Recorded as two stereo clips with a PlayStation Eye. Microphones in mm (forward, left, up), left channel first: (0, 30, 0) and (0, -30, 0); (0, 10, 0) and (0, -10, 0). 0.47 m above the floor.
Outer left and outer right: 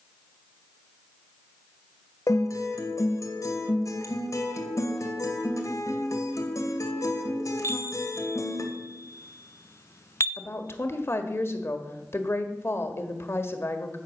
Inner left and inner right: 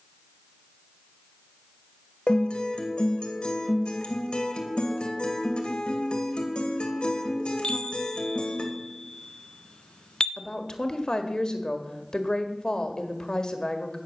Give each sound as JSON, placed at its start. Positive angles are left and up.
{"t": 2.3, "sound": "a guitar", "side_deg": 60, "distance_m": 2.0}
{"t": 7.6, "sound": "a chime", "side_deg": 50, "distance_m": 0.8}
{"t": 10.4, "sound": "a woman speaking", "side_deg": 40, "distance_m": 1.6}